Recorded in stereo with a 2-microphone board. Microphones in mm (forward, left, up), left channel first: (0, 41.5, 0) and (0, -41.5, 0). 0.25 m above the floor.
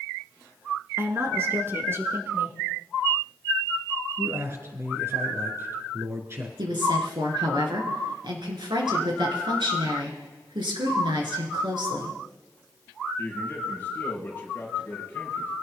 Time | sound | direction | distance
1.0 | a woman speaking | 30° right (ahead or behind) | 3 m
4.2 | a man speaking | 30° right (ahead or behind) | 3 m
6.6 | a woman speaking | 70° right (ahead or behind) | 4 m
13.2 | a man speaking | 20° left (ahead or behind) | 5.5 m